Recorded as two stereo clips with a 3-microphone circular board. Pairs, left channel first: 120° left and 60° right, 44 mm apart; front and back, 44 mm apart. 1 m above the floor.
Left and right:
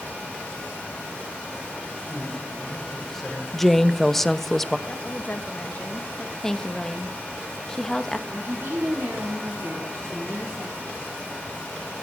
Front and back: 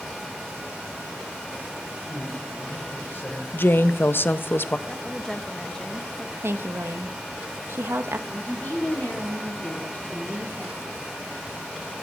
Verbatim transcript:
Jane fell senseless behind. The gentle measure. Thank you, William. She held Ethel.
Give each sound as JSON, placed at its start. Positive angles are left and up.
{"t": 2.1, "sound": "a man speaking", "azimuth_deg": 35, "distance_m": 5.0}
{"t": 3.5, "sound": "a woman speaking", "azimuth_deg": 35, "distance_m": 0.7}
{"t": 4.9, "sound": "a woman speaking", "azimuth_deg": 70, "distance_m": 1.3}
{"t": 6.4, "sound": "a woman speaking", "azimuth_deg": -160, "distance_m": 1.1}
{"t": 8.3, "sound": "a woman speaking", "azimuth_deg": -55, "distance_m": 7.5}